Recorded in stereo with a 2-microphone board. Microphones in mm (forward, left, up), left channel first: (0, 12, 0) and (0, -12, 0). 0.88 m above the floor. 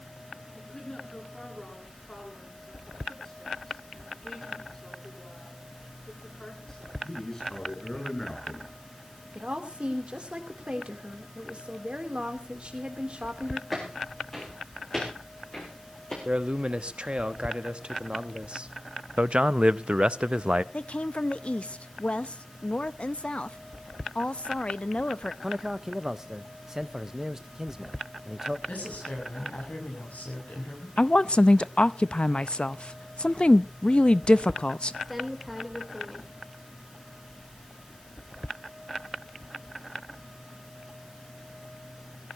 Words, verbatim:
He could not go far wrong following his footsteps, and gave himself a while to prepare himself. These are the early Malcolm. It all seemed just like a play to her. It was so very long since she had been shopping her feet. Their luminous trail guided us to the Nautilus. So John lived the rest of his life. They came from the east, west, north, and south, all sorry to know of her. Honocar Kilivalster sent for his nearest kinsman, and he told Missus Sheridan I heard me have served in her. I want something to occupy myself, something really difficult. Then the kind of opinion.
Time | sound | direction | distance
0.5 | a woman speaking | 30° left (ahead or behind) | 9.5 m
7.0 | a man speaking | 20° left (ahead or behind) | 9 m
9.3 | a woman speaking | 45° right (ahead or behind) | 3 m
13.7 | footsteps | 5° left (ahead or behind) | 5 m
16.2 | a man speaking | 45° right (ahead or behind) | 1.1 m
19.2 | a man speaking | 45° right (ahead or behind) | 0.5 m
20.7 | a woman speaking | 55° left (ahead or behind) | 0.7 m
25.4 | a man speaking | 20° right (ahead or behind) | 0.7 m
28.7 | a woman speaking | 85° left | 8 m
31.0 | a woman speaking | 45° left (ahead or behind) | 0.5 m
35.0 | a woman speaking | centre (ahead or behind) | 3.5 m